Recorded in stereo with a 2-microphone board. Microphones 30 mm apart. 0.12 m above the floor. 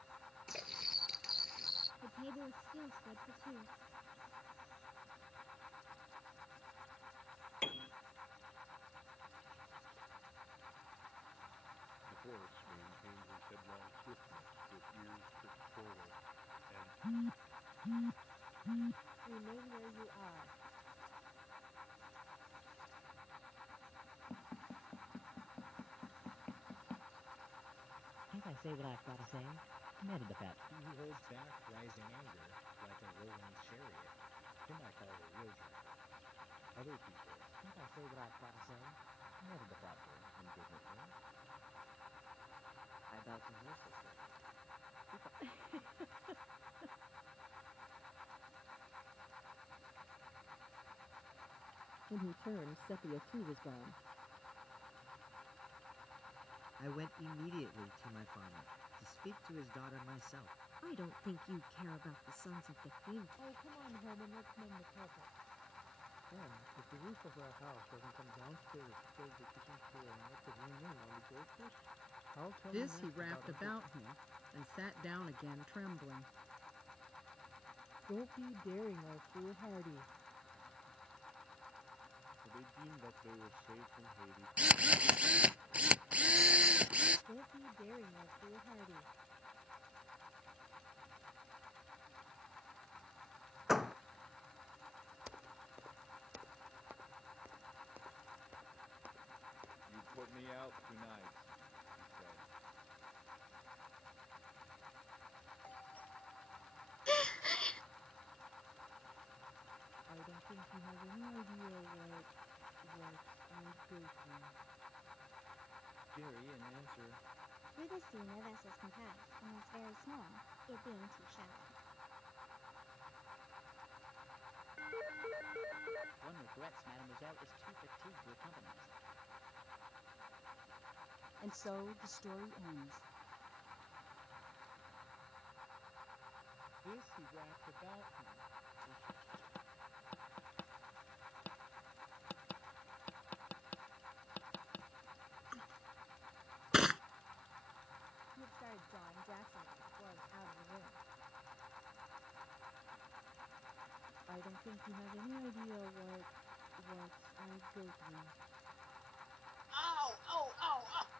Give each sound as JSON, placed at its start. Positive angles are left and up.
{"t": 0.5, "sound": "cutlery clinking", "side_deg": -15}
{"t": 2.0, "sound": "a woman speaking", "side_deg": -20}
{"t": 7.6, "sound": "a piano", "side_deg": 35}
{"t": 12.1, "sound": "a man speaking", "side_deg": 85}
{"t": 17.0, "sound": "a phone buzzing", "side_deg": -20}
{"t": 19.2, "sound": "a woman speaking", "side_deg": 45}
{"t": 24.3, "sound": "tapping", "side_deg": 60}
{"t": 28.3, "sound": "a man speaking", "side_deg": -50}
{"t": 30.7, "sound": "a man speaking", "side_deg": 45}
{"t": 37.6, "sound": "a man speaking", "side_deg": -70}
{"t": 43.1, "sound": "a man speaking", "side_deg": 80}
{"t": 45.4, "sound": "a giggle", "side_deg": -55}
{"t": 52.1, "sound": "a woman speaking", "side_deg": 60}
{"t": 56.8, "sound": "a man speaking", "side_deg": -10}
{"t": 60.8, "sound": "a woman speaking", "side_deg": 20}
{"t": 63.4, "sound": "a woman speaking", "side_deg": 65}
{"t": 66.3, "sound": "a man speaking", "side_deg": 55}
{"t": 72.7, "sound": "a woman speaking", "side_deg": -30}
{"t": 78.1, "sound": "a woman speaking", "side_deg": 55}
{"t": 82.4, "sound": "a man speaking", "side_deg": -50}
{"t": 84.6, "sound": "a drill", "side_deg": -45}
{"t": 87.3, "sound": "a woman speaking", "side_deg": 0}
{"t": 93.7, "sound": "a door slam", "side_deg": -10}
{"t": 95.3, "sound": "footsteps", "side_deg": -55}
{"t": 99.8, "sound": "a man speaking", "side_deg": -5}
{"t": 105.6, "sound": "a doorbell", "side_deg": 70}
{"t": 107.1, "sound": "a gasp", "side_deg": 35}
{"t": 110.1, "sound": "a woman speaking", "side_deg": 55}
{"t": 116.1, "sound": "a man speaking", "side_deg": -10}
{"t": 117.8, "sound": "a woman speaking", "side_deg": -15}
{"t": 124.8, "sound": "a phone ringing", "side_deg": -50}
{"t": 126.2, "sound": "a man speaking", "side_deg": -5}
{"t": 131.4, "sound": "a woman speaking", "side_deg": 5}
{"t": 136.8, "sound": "a woman speaking", "side_deg": -40}
{"t": 139.1, "sound": "tapping", "side_deg": 65}
{"t": 145.5, "sound": "crushing", "side_deg": -20}
{"t": 148.4, "sound": "a woman speaking", "side_deg": 70}
{"t": 154.3, "sound": "a woman speaking", "side_deg": -50}
{"t": 159.7, "sound": "a shout", "side_deg": -40}